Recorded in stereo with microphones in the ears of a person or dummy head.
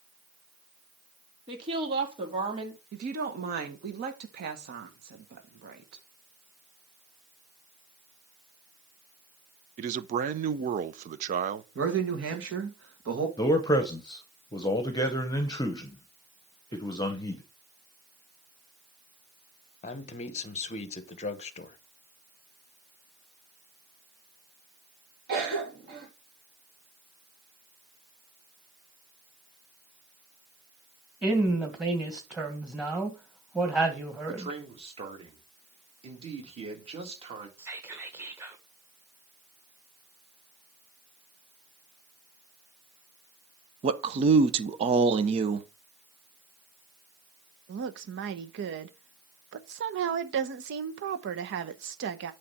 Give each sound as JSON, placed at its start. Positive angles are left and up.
{"t": 1.5, "sound": "a woman speaking", "side_deg": -35, "distance_m": 2.0}
{"t": 2.9, "sound": "a woman speaking", "side_deg": -50, "distance_m": 1.4}
{"t": 9.8, "sound": "a man speaking", "side_deg": -45, "distance_m": 0.6}
{"t": 11.8, "sound": "a man speaking", "side_deg": -75, "distance_m": 1.7}
{"t": 13.4, "sound": "a man speaking", "side_deg": 25, "distance_m": 0.8}
{"t": 19.8, "sound": "a man speaking", "side_deg": 40, "distance_m": 1.0}
{"t": 25.3, "sound": "a cough", "side_deg": -55, "distance_m": 3.0}
{"t": 31.2, "sound": "a woman speaking", "side_deg": -5, "distance_m": 1.7}
{"t": 34.3, "sound": "a man speaking", "side_deg": -30, "distance_m": 1.8}
{"t": 37.6, "sound": "whispering", "side_deg": -10, "distance_m": 1.2}
{"t": 43.8, "sound": "a man speaking", "side_deg": -40, "distance_m": 0.7}
{"t": 47.7, "sound": "a woman speaking", "side_deg": -70, "distance_m": 0.8}